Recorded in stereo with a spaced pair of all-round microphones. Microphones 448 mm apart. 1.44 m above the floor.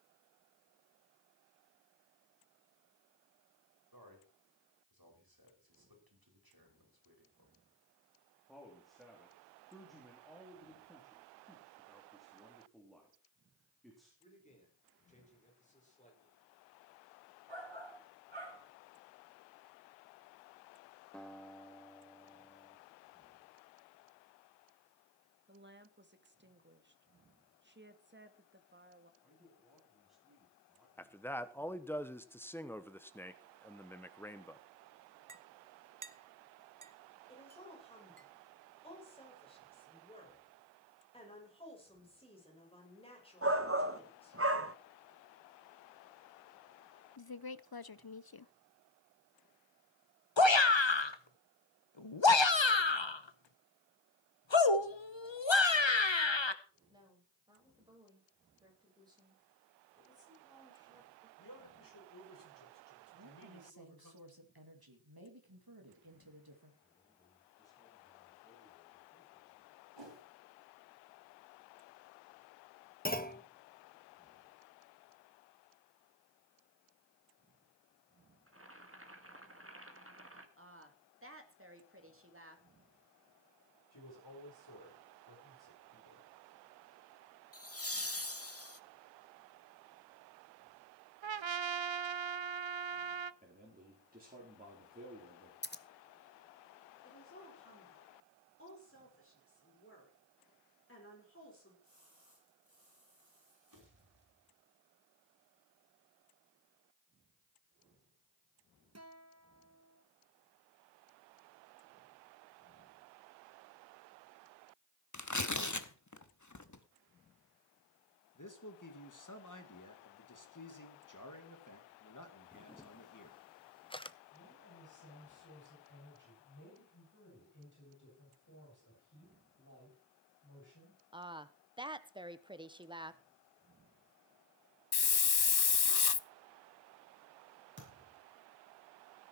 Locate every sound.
3.9 s a man speaking: 50° right (ahead or behind), 5 m
8.5 s a man speaking: centre (ahead or behind), 3.5 m
14.2 s a man speaking: 15° left (ahead or behind), 6 m
17.5 s a shout: 75° right (ahead or behind), 4 m
21.1 s a guitar: centre (ahead or behind), 0.8 m
25.5 s a woman speaking: 25° right (ahead or behind), 1.7 m
29.2 s a man speaking: centre (ahead or behind), 8.5 m
31.0 s a man speaking: 5° left (ahead or behind), 1.1 m
35.3 s a clink: 45° right (ahead or behind), 0.7 m
37.3 s a woman speaking: 10° left (ahead or behind), 6.5 m
43.4 s a shout: 30° right (ahead or behind), 1.0 m
47.2 s a woman speaking: 55° left (ahead or behind), 0.7 m
50.4 s a shout: 75° left (ahead or behind), 1.0 m
56.9 s a woman speaking: 10° right (ahead or behind), 7.5 m
61.4 s a man speaking: 45° left (ahead or behind), 6 m
63.1 s a woman speaking: 50° right (ahead or behind), 2.5 m
66.8 s a man speaking: 10° left (ahead or behind), 8.5 m
70.0 s a whoosh: 65° right (ahead or behind), 3 m
73.0 s a clunk: 20° left (ahead or behind), 0.9 m
78.5 s boiling: 30° right (ahead or behind), 1.7 m
80.6 s a woman speaking: 30° right (ahead or behind), 2.5 m
83.9 s a man speaking: 55° left (ahead or behind), 5 m
87.5 s laughter: 30° left (ahead or behind), 1.1 m
91.2 s a trumpet: 80° right, 0.6 m
93.4 s a man speaking: 20° right (ahead or behind), 4.5 m
95.6 s scissors: 25° left (ahead or behind), 0.9 m
97.0 s a woman speaking: 30° left (ahead or behind), 5.5 m
101.8 s a splash: 30° left (ahead or behind), 5.5 m
103.7 s a pop: 45° right (ahead or behind), 5.5 m
109.0 s a guitar: 35° right (ahead or behind), 1.4 m
115.1 s tearing paper: 40° left (ahead or behind), 1.0 m
118.3 s a man speaking: 40° left (ahead or behind), 2 m
122.5 s a camera shutter: 10° left (ahead or behind), 0.5 m
124.3 s a woman speaking: 35° left (ahead or behind), 8.5 m
131.1 s a woman speaking: 10° right (ahead or behind), 0.9 m
134.9 s a hiss: 60° left (ahead or behind), 0.5 m
137.8 s a thud: 25° right (ahead or behind), 6.5 m